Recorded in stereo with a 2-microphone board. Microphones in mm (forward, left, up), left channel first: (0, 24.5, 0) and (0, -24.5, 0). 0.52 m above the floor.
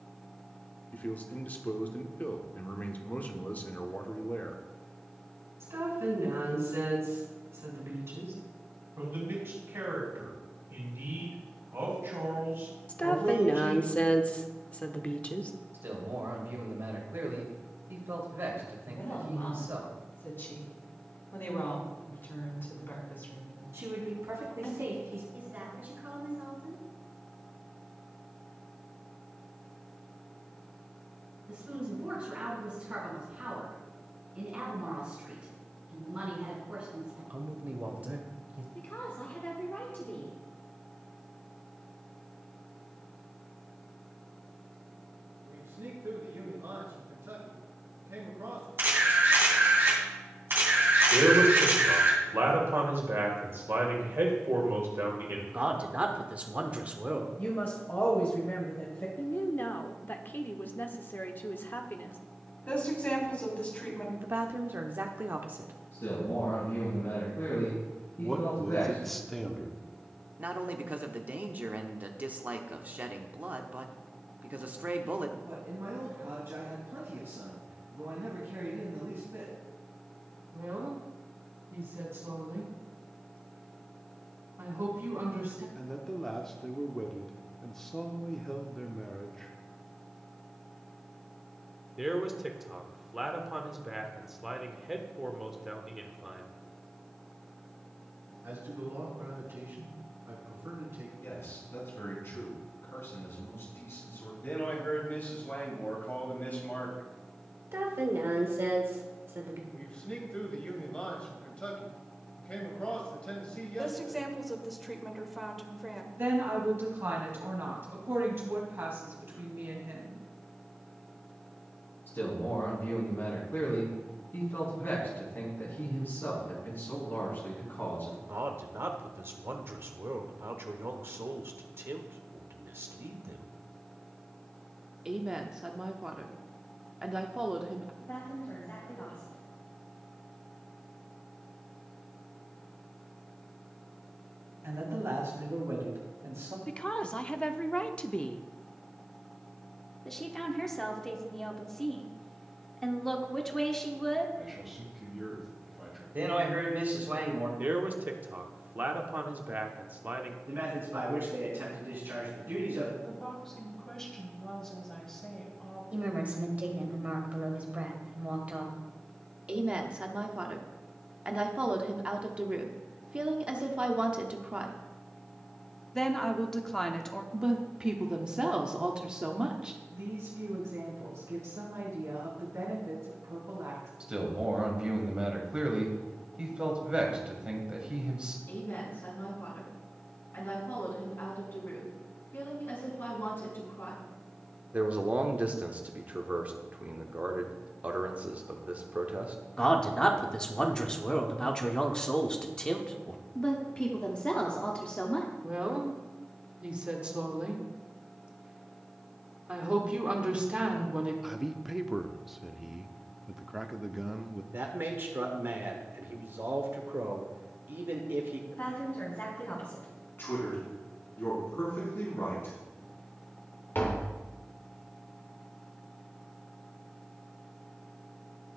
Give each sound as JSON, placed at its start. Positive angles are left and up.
{"t": 0.9, "sound": "a man speaking", "side_deg": 35, "distance_m": 1.2}
{"t": 5.6, "sound": "a woman speaking", "side_deg": -70, "distance_m": 6.0}
{"t": 9.0, "sound": "a man speaking", "side_deg": -60, "distance_m": 4.0}
{"t": 12.9, "sound": "a woman speaking", "side_deg": 30, "distance_m": 1.0}
{"t": 15.7, "sound": "a man speaking", "side_deg": -60, "distance_m": 3.0}
{"t": 18.9, "sound": "a woman speaking", "side_deg": 55, "distance_m": 4.0}
{"t": 23.7, "sound": "a woman speaking", "side_deg": -80, "distance_m": 4.0}
{"t": 25.3, "sound": "a woman speaking", "side_deg": -40, "distance_m": 5.5}
{"t": 31.5, "sound": "a woman speaking", "side_deg": -30, "distance_m": 5.0}
{"t": 37.3, "sound": "a man speaking", "side_deg": -35, "distance_m": 1.8}
{"t": 38.8, "sound": "a woman speaking", "side_deg": 40, "distance_m": 1.4}
{"t": 45.5, "sound": "a man speaking", "side_deg": -80, "distance_m": 5.5}
{"t": 48.8, "sound": "a camera shutter", "side_deg": -55, "distance_m": 3.5}
{"t": 51.1, "sound": "a man speaking", "side_deg": -60, "distance_m": 2.5}
{"t": 55.5, "sound": "a man speaking", "side_deg": -30, "distance_m": 1.4}
{"t": 57.4, "sound": "a woman speaking", "side_deg": 45, "distance_m": 2.5}
{"t": 59.2, "sound": "a woman speaking", "side_deg": 45, "distance_m": 1.1}
{"t": 62.7, "sound": "a woman speaking", "side_deg": 30, "distance_m": 3.0}
{"t": 64.2, "sound": "a woman speaking", "side_deg": -45, "distance_m": 0.9}
{"t": 65.9, "sound": "a man speaking", "side_deg": 75, "distance_m": 5.0}
{"t": 68.2, "sound": "a man speaking", "side_deg": 5, "distance_m": 1.3}
{"t": 70.4, "sound": "a man speaking", "side_deg": -35, "distance_m": 1.0}
{"t": 75.5, "sound": "a man speaking", "side_deg": -60, "distance_m": 3.0}
{"t": 80.5, "sound": "a woman speaking", "side_deg": -65, "distance_m": 5.0}
{"t": 85.8, "sound": "a man speaking", "side_deg": 10, "distance_m": 0.9}
{"t": 92.0, "sound": "a man speaking", "side_deg": -5, "distance_m": 1.4}
{"t": 98.4, "sound": "a man speaking", "side_deg": -60, "distance_m": 5.0}
{"t": 101.2, "sound": "a man speaking", "side_deg": 65, "distance_m": 5.0}
{"t": 104.4, "sound": "a man speaking", "side_deg": 40, "distance_m": 3.5}
{"t": 107.7, "sound": "a woman speaking", "side_deg": -55, "distance_m": 1.4}
{"t": 109.7, "sound": "a man speaking", "side_deg": 25, "distance_m": 3.0}
{"t": 113.8, "sound": "a woman speaking", "side_deg": 0, "distance_m": 1.5}
{"t": 116.2, "sound": "a woman speaking", "side_deg": -55, "distance_m": 3.5}
{"t": 122.1, "sound": "a man speaking", "side_deg": 50, "distance_m": 4.0}
{"t": 128.3, "sound": "a man speaking", "side_deg": -60, "distance_m": 1.2}
{"t": 135.1, "sound": "a woman speaking", "side_deg": -15, "distance_m": 0.8}
{"t": 138.0, "sound": "a woman speaking", "side_deg": 50, "distance_m": 3.0}
{"t": 144.6, "sound": "a man speaking", "side_deg": -75, "distance_m": 3.0}
{"t": 146.7, "sound": "a woman speaking", "side_deg": 25, "distance_m": 0.7}
{"t": 150.1, "sound": "a woman speaking", "side_deg": 10, "distance_m": 1.4}
{"t": 154.4, "sound": "a man speaking", "side_deg": -5, "distance_m": 3.0}
{"t": 156.1, "sound": "a man speaking", "side_deg": -40, "distance_m": 3.0}
{"t": 157.6, "sound": "a man speaking", "side_deg": -40, "distance_m": 1.0}
{"t": 160.5, "sound": "a man speaking", "side_deg": -55, "distance_m": 5.0}
{"t": 163.0, "sound": "a woman speaking", "side_deg": 10, "distance_m": 3.5}
{"t": 165.9, "sound": "a woman speaking", "side_deg": -30, "distance_m": 2.0}
{"t": 169.5, "sound": "a woman speaking", "side_deg": -25, "distance_m": 1.1}
{"t": 175.9, "sound": "a woman speaking", "side_deg": 10, "distance_m": 0.9}
{"t": 177.3, "sound": "a woman speaking", "side_deg": -20, "distance_m": 1.1}
{"t": 179.9, "sound": "a woman speaking", "side_deg": -80, "distance_m": 5.0}
{"t": 184.0, "sound": "a man speaking", "side_deg": -20, "distance_m": 2.0}
{"t": 188.5, "sound": "a woman speaking", "side_deg": 55, "distance_m": 5.0}
{"t": 194.7, "sound": "a man speaking", "side_deg": -35, "distance_m": 1.2}
{"t": 199.6, "sound": "a man speaking", "side_deg": 20, "distance_m": 1.1}
{"t": 203.3, "sound": "a woman speaking", "side_deg": 25, "distance_m": 1.1}
{"t": 205.4, "sound": "a woman speaking", "side_deg": -25, "distance_m": 1.7}
{"t": 211.2, "sound": "a man speaking", "side_deg": -5, "distance_m": 0.6}
{"t": 214.5, "sound": "a man speaking", "side_deg": -50, "distance_m": 1.6}
{"t": 218.5, "sound": "a woman speaking", "side_deg": 45, "distance_m": 4.0}
{"t": 220.2, "sound": "a man speaking", "side_deg": 50, "distance_m": 5.5}
{"t": 223.8, "sound": "tapping", "side_deg": 55, "distance_m": 2.0}